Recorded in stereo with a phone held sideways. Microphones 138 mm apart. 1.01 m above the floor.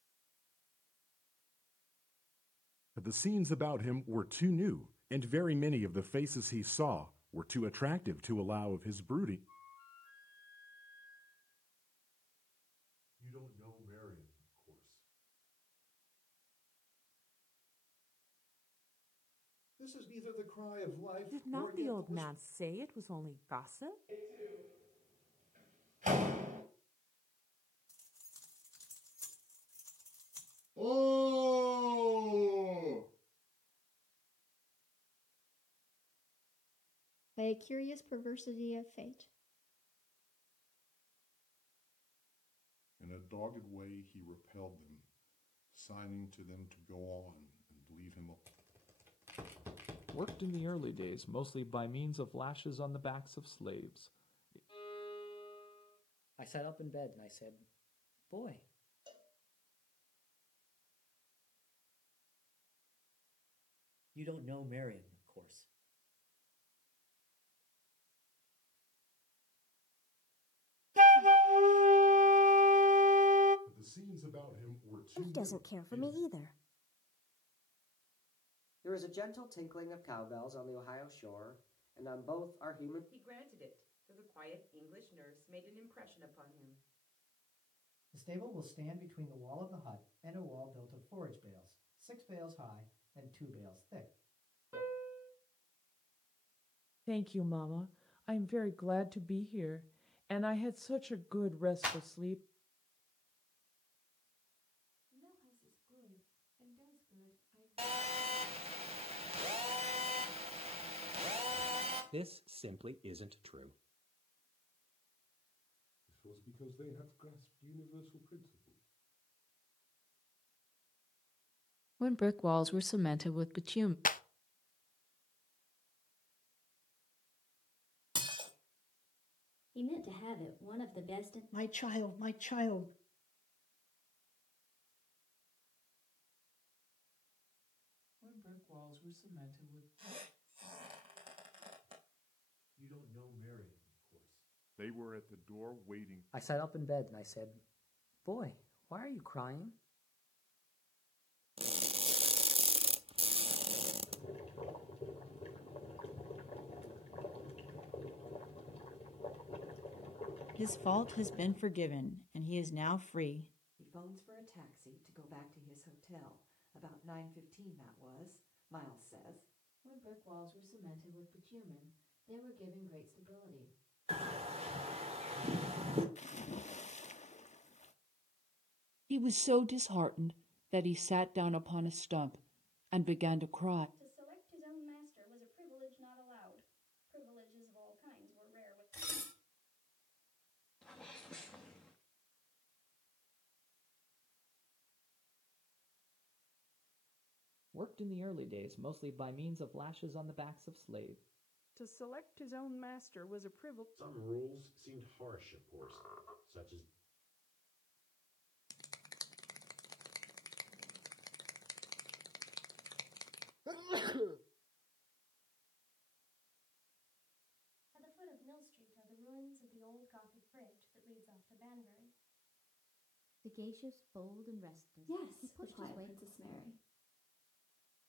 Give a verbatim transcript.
The scenes about him were too new, and very many of the faces he saw were too attractive to allow of his brooding. You don't know Marion, of course. This is neither the cry of life. Did not the old man say it was only gossip? Oh! By a curious perversity of fate. In a dogged way, he repelled them, signing to them to go on and leave him alone. Worked in the early days mostly by means of lashes on the backs of slaves. I sat up in bed and I said, "Boy." You don't know Marion, of course. The scenes about him were too... He doesn't care for me either. There is a gentle tinkling of cowbells on the Ohio shore, and on both are human... He granted it, for the quiet English nurse made an impression upon him. The stable will stand between the wall of the hut and a wall built of forage bales, six bales high and two bales thick. Thank you, Mama. I am very glad to be here, and I had such a good restful sleep. The mill house is good and does good. I... This simply isn't true. This was because they have grasped universal principles. When brick walls were cemented with bitumen. He meant to have it, one of the best. In- my child, my child. When brick walls were cemented with... You don't know Marion, of course. They were at the door waiting. I sat up in bed and I said, "Boy, why are you crying?" His fault has been forgiven, and he is now free. He phones for a taxi to go back to his hotel. About nine fifteen that was, Miles says. When brick walls were cemented with bitumen, they were given great stability. He was so disheartened that he sat down upon a stump and began to cry. To select his own master was a privilege not allowed. Privileges of all kinds were rare with him. Worked in the early days mostly by means of lashes on the backs of slaves. To select his own master was a privilege. Some rules seemed harsh, of course, such as... At the foot of Mill Street are the ruins of the old Gothic bridge that leads off to Banbury. Sagacious, bold, and restless. Yes, he pushed his way to Mary.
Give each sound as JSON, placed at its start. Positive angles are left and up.
{"t": 3.0, "sound": "a man speaking", "side_deg": -15, "distance_m": 0.5}
{"t": 9.5, "sound": "a flute", "side_deg": -35, "distance_m": 7.0}
{"t": 13.2, "sound": "a man speaking", "side_deg": -30, "distance_m": 9.5}
{"t": 19.8, "sound": "a man speaking", "side_deg": 65, "distance_m": 3.0}
{"t": 21.3, "sound": "a woman speaking", "side_deg": -20, "distance_m": 0.6}
{"t": 24.1, "sound": "a door slam", "side_deg": -65, "distance_m": 4.5}
{"t": 27.9, "sound": "keys jangling", "side_deg": 20, "distance_m": 3.5}
{"t": 30.8, "sound": "a shout", "side_deg": -55, "distance_m": 9.5}
{"t": 37.4, "sound": "a woman speaking", "side_deg": 60, "distance_m": 0.8}
{"t": 43.0, "sound": "a man speaking", "side_deg": 70, "distance_m": 1.6}
{"t": 48.5, "sound": "a rattle", "side_deg": -15, "distance_m": 2.5}
{"t": 50.1, "sound": "a man speaking", "side_deg": 40, "distance_m": 0.5}
{"t": 54.7, "sound": "a violin", "side_deg": 35, "distance_m": 3.0}
{"t": 56.4, "sound": "a man speaking", "side_deg": 75, "distance_m": 1.0}
{"t": 59.1, "sound": "a cowbell", "side_deg": -30, "distance_m": 1.9}
{"t": 64.2, "sound": "a man speaking", "side_deg": -70, "distance_m": 1.4}
{"t": 71.0, "sound": "a flute", "side_deg": -70, "distance_m": 0.8}
{"t": 73.7, "sound": "a man speaking", "side_deg": -35, "distance_m": 5.5}
{"t": 75.2, "sound": "a woman speaking", "side_deg": 25, "distance_m": 0.5}
{"t": 78.8, "sound": "a man speaking", "side_deg": 25, "distance_m": 2.5}
{"t": 83.1, "sound": "a woman speaking", "side_deg": -15, "distance_m": 4.5}
{"t": 88.1, "sound": "a man speaking", "side_deg": -35, "distance_m": 6.0}
{"t": 94.7, "sound": "a piano", "side_deg": -20, "distance_m": 7.5}
{"t": 97.1, "sound": "a woman speaking", "side_deg": 0, "distance_m": 0.7}
{"t": 101.8, "sound": "a clap", "side_deg": -10, "distance_m": 4.5}
{"t": 105.1, "sound": "a woman speaking", "side_deg": -35, "distance_m": 9.5}
{"t": 107.8, "sound": "a phone buzzing", "side_deg": -45, "distance_m": 3.5}
{"t": 112.1, "sound": "a man speaking", "side_deg": -45, "distance_m": 0.5}
{"t": 116.1, "sound": "a man speaking", "side_deg": 45, "distance_m": 3.0}
{"t": 122.0, "sound": "a woman speaking", "side_deg": 0, "distance_m": 0.6}
{"t": 124.0, "sound": "a clap", "side_deg": 80, "distance_m": 0.5}
{"t": 128.2, "sound": "dishes clattering", "side_deg": -35, "distance_m": 1.3}
{"t": 129.8, "sound": "a woman speaking", "side_deg": 45, "distance_m": 3.0}
{"t": 131.5, "sound": "a man speaking", "side_deg": 65, "distance_m": 1.3}
{"t": 138.2, "sound": "a woman speaking", "side_deg": -20, "distance_m": 6.0}
{"t": 140.0, "sound": "a squeak", "side_deg": -40, "distance_m": 4.5}
{"t": 142.8, "sound": "a man speaking", "side_deg": -40, "distance_m": 8.0}
{"t": 144.8, "sound": "a man speaking", "side_deg": -10, "distance_m": 0.7}
{"t": 146.3, "sound": "a man speaking", "side_deg": 20, "distance_m": 0.8}
{"t": 151.6, "sound": "crushing", "side_deg": -45, "distance_m": 0.7}
{"t": 154.1, "sound": "boiling", "side_deg": 50, "distance_m": 3.5}
{"t": 160.6, "sound": "a woman speaking", "side_deg": 60, "distance_m": 0.6}
{"t": 163.8, "sound": "a woman speaking", "side_deg": -10, "distance_m": 3.0}
{"t": 169.8, "sound": "a woman speaking", "side_deg": -45, "distance_m": 7.5}
{"t": 174.1, "sound": "a bird", "side_deg": -45, "distance_m": 2.5}
{"t": 176.2, "sound": "a splash", "side_deg": 60, "distance_m": 0.8}
{"t": 179.1, "sound": "a woman speaking", "side_deg": -55, "distance_m": 0.6}
{"t": 184.0, "sound": "a woman speaking", "side_deg": -60, "distance_m": 5.5}
{"t": 188.9, "sound": "dishes clattering", "side_deg": 15, "distance_m": 3.5}
{"t": 190.8, "sound": "a sneeze", "side_deg": 5, "distance_m": 1.5}
{"t": 197.7, "sound": "a man speaking", "side_deg": -45, "distance_m": 0.6}
{"t": 201.8, "sound": "a woman speaking", "side_deg": 15, "distance_m": 0.9}
{"t": 203.9, "sound": "a man speaking", "side_deg": -45, "distance_m": 9.5}
{"t": 205.8, "sound": "a squeak", "side_deg": 10, "distance_m": 3.0}
{"t": 208.7, "sound": "a finger snap", "side_deg": 25, "distance_m": 0.8}
{"t": 213.7, "sound": "a sneeze", "side_deg": -35, "distance_m": 0.7}
{"t": 217.9, "sound": "a woman speaking", "side_deg": -15, "distance_m": 6.0}
{"t": 223.4, "sound": "a woman speaking", "side_deg": -20, "distance_m": 1.2}
{"t": 225.1, "sound": "a woman speaking", "side_deg": 25, "distance_m": 2.0}